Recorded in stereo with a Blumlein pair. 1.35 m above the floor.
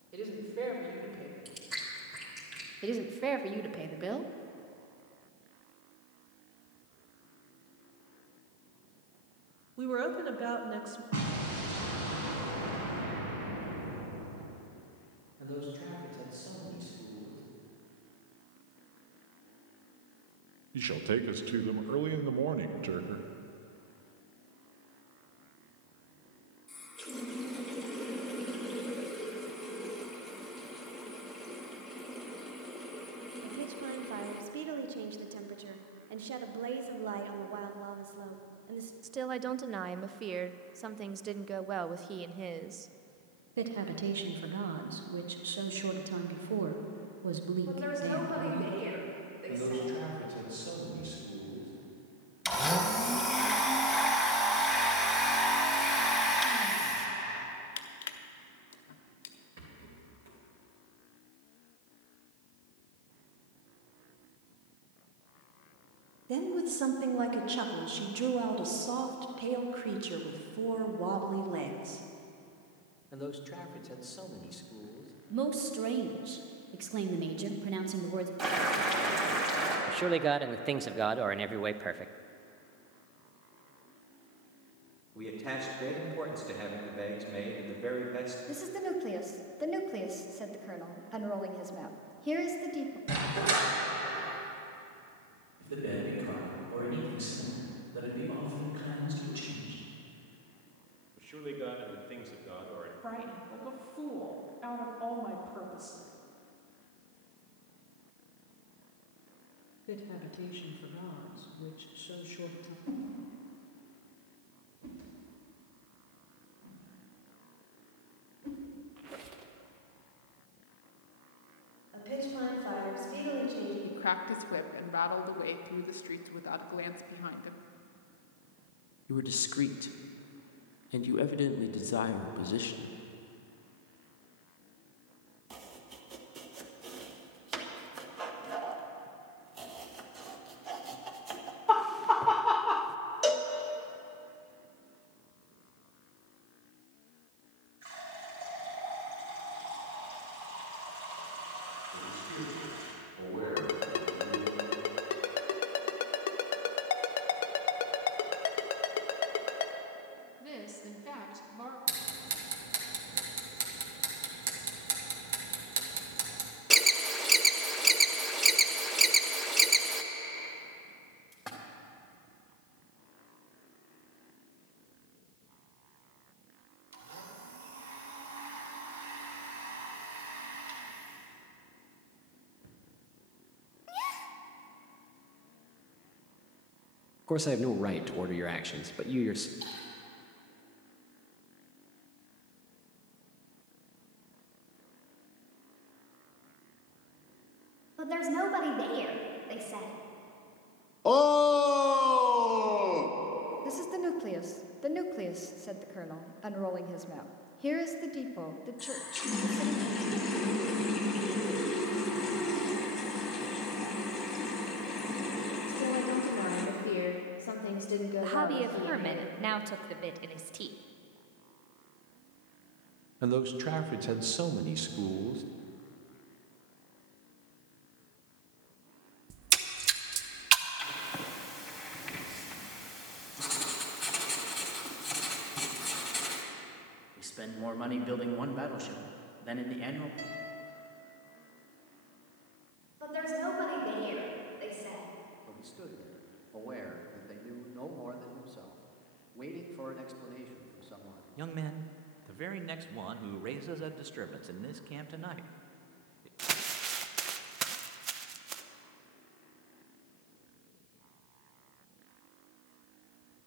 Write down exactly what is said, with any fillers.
It isn't fair for you to pay. It isn't fair for you to pay the bill. We were open about next month. And those traffics had so many schools. You shall take us to them early in the morning, Turker. A pitch pine fire speedily changed the temperature and shed a blaze of light on the wild lava slope. And this Still, I don't deny I'm afeard some things didn't go well with he and his. Fit habitation for gods, which so short a time before was bleak. But there was nobody there. They said. Those traffics had so many schools. Then with something like a chuckle, she drew out a soft, pale creature with four wobbly legs. And those traffics had so many schools. Most strange, exclaimed the Major, pronouncing the words. Surely God and the things of God are in every way perfect. We attached great importance to having the bags made in the very best... This is the nucleus. The nucleus, said the Colonel, unrolling his mouth. Here is the depot. If the bed be carved, or anything similar, let it be often cleansed or changed. But surely God and the things of God are... Frightened like a fool, out of all my purposes. Fit habitation for gods, which so short time. A pitch pine fire speedily changed. He cracked his whip and rattled away through the streets without a glance behind him. You were discreet, and you evidently desire a position. Of course, I have no right to order your actions, but you yourself... But there's nobody there, they said. Oh! This is the nucleus. The nucleus, said the Colonel, unrolling his mouth. Here is the depot, the church. Didn't go the hobby of Herman now took the bit in his teeth. And those Traffords had so many schools. We spend more money building one battleship than in the annual... But there's nobody there, they said. But we stood there, aware that they knew no more than himself, waiting for an explanation from someone. Young man, the very next one who raises a disturbance in this camp tonight.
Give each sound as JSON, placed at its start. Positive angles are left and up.
{"t": 0.1, "sound": "a woman speaking", "azimuth_deg": -40, "distance_m": 4.0}
{"t": 1.4, "sound": "chewing", "azimuth_deg": -15, "distance_m": 3.0}
{"t": 2.8, "sound": "a woman speaking", "azimuth_deg": -20, "distance_m": 1.1}
{"t": 9.8, "sound": "a woman speaking", "azimuth_deg": -35, "distance_m": 1.3}
{"t": 11.1, "sound": "an explosion", "azimuth_deg": -65, "distance_m": 6.0}
{"t": 15.4, "sound": "a man speaking", "azimuth_deg": -65, "distance_m": 4.0}
{"t": 20.7, "sound": "a man speaking", "azimuth_deg": -60, "distance_m": 0.8}
{"t": 26.7, "sound": "a running tap", "azimuth_deg": -5, "distance_m": 1.2}
{"t": 33.4, "sound": "a woman speaking", "azimuth_deg": -60, "distance_m": 0.9}
{"t": 39.0, "sound": "a woman speaking", "azimuth_deg": -25, "distance_m": 0.6}
{"t": 43.6, "sound": "a woman speaking", "azimuth_deg": -65, "distance_m": 1.0}
{"t": 47.7, "sound": "a woman speaking", "azimuth_deg": -45, "distance_m": 4.0}
{"t": 49.5, "sound": "a man speaking", "azimuth_deg": -65, "distance_m": 2.5}
{"t": 52.5, "sound": "a blender", "azimuth_deg": 5, "distance_m": 3.0}
{"t": 57.8, "sound": "crushing", "azimuth_deg": 60, "distance_m": 0.7}
{"t": 59.6, "sound": "a rattle", "azimuth_deg": -60, "distance_m": 2.5}
{"t": 66.3, "sound": "a woman speaking", "azimuth_deg": -45, "distance_m": 1.6}
{"t": 73.1, "sound": "a man speaking", "azimuth_deg": 5, "distance_m": 1.8}
{"t": 75.3, "sound": "a woman speaking", "azimuth_deg": -40, "distance_m": 1.4}
{"t": 78.4, "sound": "boiling", "azimuth_deg": -30, "distance_m": 3.0}
{"t": 79.9, "sound": "a man speaking", "azimuth_deg": -20, "distance_m": 0.5}
{"t": 85.2, "sound": "a man speaking", "azimuth_deg": -15, "distance_m": 2.5}
{"t": 88.5, "sound": "a woman speaking", "azimuth_deg": -10, "distance_m": 1.6}
{"t": 93.1, "sound": "a dog barking", "azimuth_deg": -55, "distance_m": 5.0}
{"t": 95.6, "sound": "a man speaking", "azimuth_deg": -70, "distance_m": 5.0}
{"t": 101.2, "sound": "a man speaking", "azimuth_deg": -30, "distance_m": 2.5}
{"t": 103.0, "sound": "a woman speaking", "azimuth_deg": -5, "distance_m": 1.9}
{"t": 109.9, "sound": "a woman speaking", "azimuth_deg": 60, "distance_m": 0.9}
{"t": 112.8, "sound": "a whoosh", "azimuth_deg": -60, "distance_m": 3.0}
{"t": 119.0, "sound": "a squeak", "azimuth_deg": -30, "distance_m": 1.1}
{"t": 121.9, "sound": "a woman speaking", "azimuth_deg": -65, "distance_m": 5.5}
{"t": 123.8, "sound": "a woman speaking", "azimuth_deg": 70, "distance_m": 0.5}
{"t": 129.1, "sound": "a man speaking", "azimuth_deg": 60, "distance_m": 0.6}
{"t": 135.5, "sound": "chopping", "azimuth_deg": -25, "distance_m": 1.3}
{"t": 141.7, "sound": "laughter", "azimuth_deg": 5, "distance_m": 0.6}
{"t": 143.2, "sound": "a cowbell", "azimuth_deg": -5, "distance_m": 1.3}
{"t": 147.8, "sound": "a running tap", "azimuth_deg": -60, "distance_m": 3.5}
{"t": 151.9, "sound": "a man speaking", "azimuth_deg": -70, "distance_m": 5.0}
{"t": 153.6, "sound": "a ringtone", "azimuth_deg": 55, "distance_m": 0.8}
{"t": 160.4, "sound": "a woman speaking", "azimuth_deg": -20, "distance_m": 1.5}
{"t": 161.9, "sound": "ticking", "azimuth_deg": -55, "distance_m": 1.5}
{"t": 166.7, "sound": "an alarm", "azimuth_deg": -5, "distance_m": 0.7}
{"t": 171.3, "sound": "a splash", "azimuth_deg": 0, "distance_m": 2.5}
{"t": 176.9, "sound": "a blender", "azimuth_deg": -65, "distance_m": 1.5}
{"t": 183.9, "sound": "a gasp", "azimuth_deg": 40, "distance_m": 0.7}
{"t": 187.3, "sound": "a man speaking", "azimuth_deg": 5, "distance_m": 0.6}
{"t": 189.6, "sound": "a splash", "azimuth_deg": -70, "distance_m": 5.0}
{"t": 198.0, "sound": "a woman speaking", "azimuth_deg": -30, "distance_m": 2.5}
{"t": 201.1, "sound": "a shout", "azimuth_deg": 20, "distance_m": 1.0}
{"t": 203.6, "sound": "a woman speaking", "azimuth_deg": 0, "distance_m": 1.1}
{"t": 208.8, "sound": "a running tap", "azimuth_deg": 20, "distance_m": 1.6}
{"t": 215.7, "sound": "a woman speaking", "azimuth_deg": 60, "distance_m": 0.7}
{"t": 218.2, "sound": "a woman speaking", "azimuth_deg": -45, "distance_m": 0.8}
{"t": 223.2, "sound": "a man speaking", "azimuth_deg": -50, "distance_m": 0.8}
{"t": 229.3, "sound": "a splash", "azimuth_deg": -35, "distance_m": 0.6}
{"t": 230.8, "sound": "writing", "azimuth_deg": 0, "distance_m": 3.0}
{"t": 237.2, "sound": "a man speaking", "azimuth_deg": -15, "distance_m": 1.8}
{"t": 240.2, "sound": "a guitar", "azimuth_deg": -60, "distance_m": 3.0}
{"t": 243.0, "sound": "a woman speaking", "azimuth_deg": -55, "distance_m": 5.0}
{"t": 245.5, "sound": "a man speaking", "azimuth_deg": -15, "distance_m": 2.0}
{"t": 251.4, "sound": "a man speaking", "azimuth_deg": -40, "distance_m": 0.8}
{"t": 256.4, "sound": "crumpling", "azimuth_deg": -30, "distance_m": 0.8}